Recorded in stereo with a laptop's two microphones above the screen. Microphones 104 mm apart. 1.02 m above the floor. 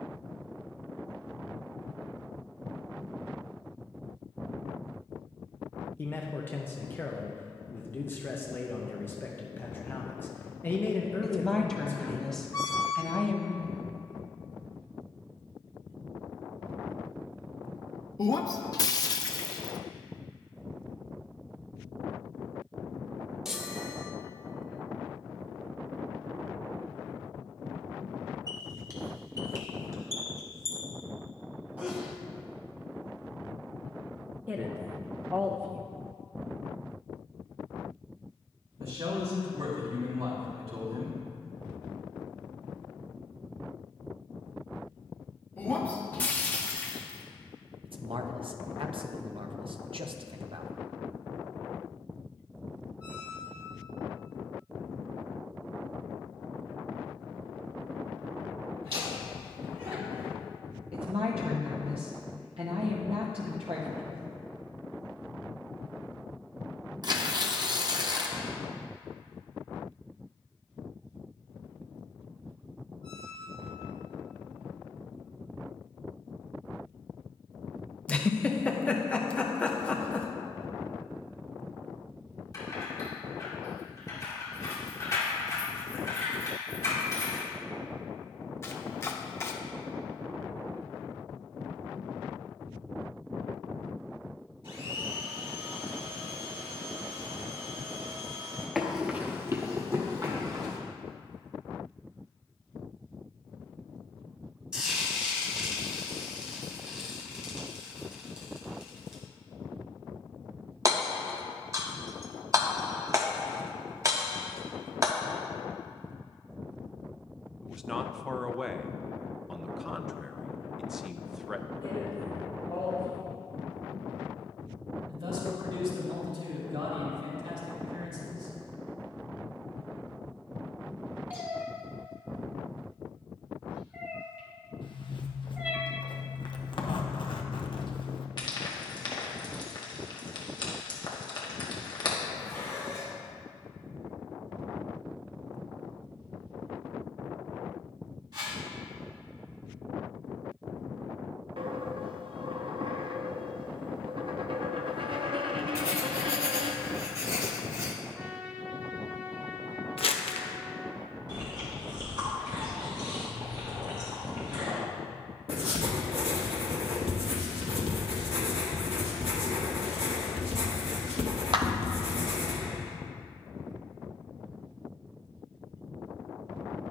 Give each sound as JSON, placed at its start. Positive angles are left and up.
{"t": 6.0, "sound": "a man speaking", "side_deg": 20, "distance_m": 0.5}
{"t": 11.2, "sound": "a woman speaking", "side_deg": 5, "distance_m": 1.3}
{"t": 12.5, "sound": "a squeak", "side_deg": 35, "distance_m": 0.8}
{"t": 18.2, "sound": "breaking glass", "side_deg": 40, "distance_m": 0.6}
{"t": 23.4, "sound": "a chime", "side_deg": -5, "distance_m": 0.6}
{"t": 28.5, "sound": "a squeak", "side_deg": -35, "distance_m": 1.4}
{"t": 31.8, "sound": "a sneeze", "side_deg": -15, "distance_m": 1.3}
{"t": 34.5, "sound": "a woman speaking", "side_deg": -20, "distance_m": 0.5}
{"t": 38.8, "sound": "a man speaking", "side_deg": -80, "distance_m": 2.5}
{"t": 45.6, "sound": "breaking glass", "side_deg": 20, "distance_m": 0.8}
{"t": 47.9, "sound": "a man speaking", "side_deg": -60, "distance_m": 0.6}
{"t": 53.0, "sound": "a squeak", "side_deg": -15, "distance_m": 2.5}
{"t": 58.8, "sound": "laughter", "side_deg": -70, "distance_m": 2.0}
{"t": 60.9, "sound": "a woman speaking", "side_deg": -70, "distance_m": 0.8}
{"t": 67.0, "sound": "tearing paper", "side_deg": -45, "distance_m": 0.7}
{"t": 73.0, "sound": "a squeak", "side_deg": 55, "distance_m": 2.5}
{"t": 78.1, "sound": "a giggle", "side_deg": 15, "distance_m": 0.6}
{"t": 82.5, "sound": "keys jangling", "side_deg": 35, "distance_m": 2.0}
{"t": 88.6, "sound": "chopping", "side_deg": 30, "distance_m": 0.9}
{"t": 94.6, "sound": "a blender", "side_deg": -70, "distance_m": 3.0}
{"t": 98.8, "sound": "running footsteps", "side_deg": 0, "distance_m": 1.1}
{"t": 104.7, "sound": "frying", "side_deg": -10, "distance_m": 1.8}
{"t": 110.8, "sound": "hammering", "side_deg": -35, "distance_m": 0.7}
{"t": 117.6, "sound": "a man speaking", "side_deg": -5, "distance_m": 0.5}
{"t": 121.8, "sound": "a woman speaking", "side_deg": 50, "distance_m": 3.0}
{"t": 125.1, "sound": "a man speaking", "side_deg": -65, "distance_m": 3.5}
{"t": 131.3, "sound": "a cat meowing", "side_deg": -15, "distance_m": 1.2}
{"t": 134.8, "sound": "a zipper", "side_deg": 55, "distance_m": 0.7}
{"t": 138.4, "sound": "frying", "side_deg": 50, "distance_m": 1.0}
{"t": 142.4, "sound": "dishes clattering", "side_deg": 35, "distance_m": 2.5}
{"t": 148.3, "sound": "a whoosh", "side_deg": -50, "distance_m": 2.0}
{"t": 151.6, "sound": "a dropped coin", "side_deg": -60, "distance_m": 0.5}
{"t": 155.8, "sound": "writing", "side_deg": -30, "distance_m": 1.2}
{"t": 158.2, "sound": "a trumpet", "side_deg": -20, "distance_m": 0.8}
{"t": 160.0, "sound": "crumpling", "side_deg": 75, "distance_m": 0.6}
{"t": 161.3, "sound": "chewing", "side_deg": -50, "distance_m": 2.5}
{"t": 165.5, "sound": "writing", "side_deg": -75, "distance_m": 1.8}
{"t": 171.5, "sound": "a clap", "side_deg": -55, "distance_m": 0.6}